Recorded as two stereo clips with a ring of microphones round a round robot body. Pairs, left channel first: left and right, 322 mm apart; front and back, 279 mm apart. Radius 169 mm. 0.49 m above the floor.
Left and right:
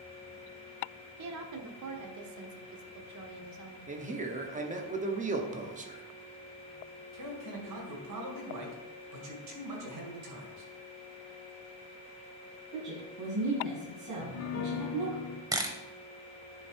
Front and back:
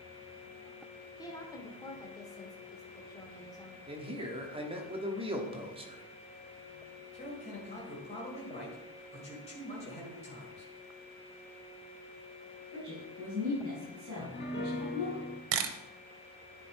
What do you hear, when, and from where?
1.2 s a woman speaking: 75° right, 1.2 m
3.9 s a man speaking: 130° right, 1.0 m
7.1 s a man speaking: 70° right, 2 m
12.7 s a woman speaking: 120° right, 4.5 m
14.2 s a piano: 50° left, 0.9 m
15.5 s a camera shutter: 170° right, 0.7 m